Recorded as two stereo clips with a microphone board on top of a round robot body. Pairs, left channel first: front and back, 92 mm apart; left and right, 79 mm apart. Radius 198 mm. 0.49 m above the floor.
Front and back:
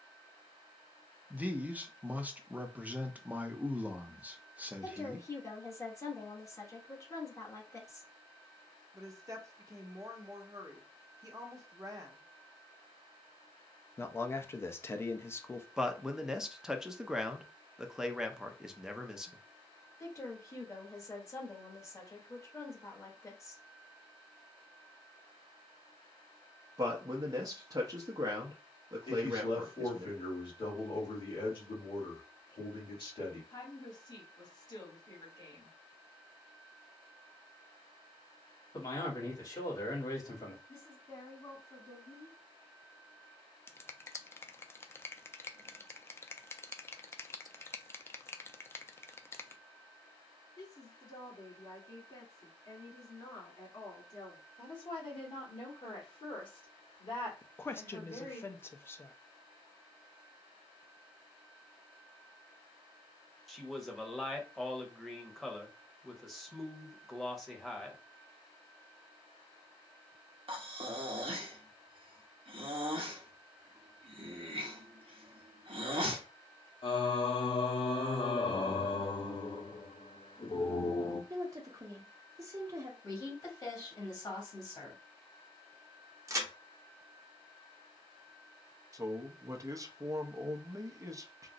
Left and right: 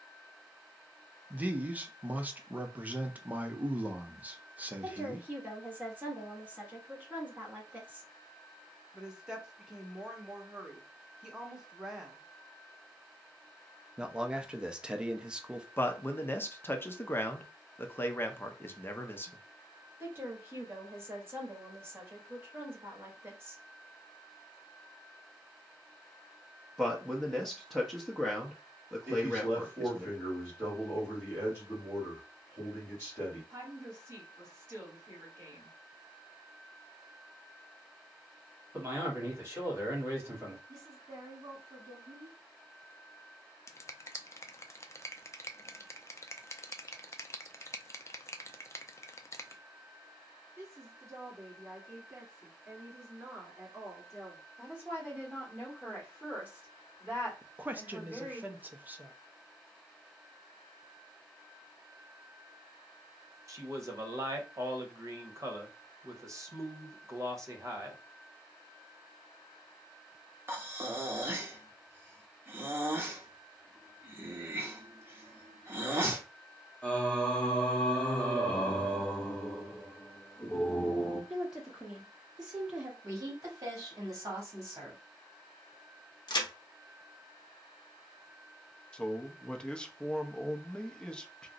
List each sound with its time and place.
1.3 s a man speaking: 130° right, 0.8 m
4.8 s a woman speaking: 35° right, 1.4 m
8.9 s a woman speaking: 165° right, 1.2 m
14.0 s a man speaking: 25° right, 0.7 m
15.8 s a man speaking: 100° left, 0.8 m
20.0 s a woman speaking: 40° right, 1.5 m
26.8 s a man speaking: straight behind, 0.9 m
29.1 s a man speaking: 30° right, 2 m
33.5 s a woman speaking: 35° right, 2.0 m
38.7 s a man speaking: 40° right, 1.9 m
40.7 s a woman speaking: 50° right, 1.6 m
43.7 s a finger snap: 55° left, 0.6 m
50.6 s a woman speaking: 40° right, 2.5 m
54.6 s a woman speaking: 15° right, 2.0 m
57.4 s a woman speaking: 45° right, 0.7 m
63.5 s a man speaking: 90° right, 1.2 m
70.5 s breathing: 155° right, 0.7 m
76.8 s singing: 10° left, 0.9 m
81.3 s a woman speaking: 165° right, 1.0 m
83.0 s a woman speaking: 40° right, 1.6 m
86.3 s a crack: 120° left, 0.8 m
88.9 s a man speaking: 160° left, 0.8 m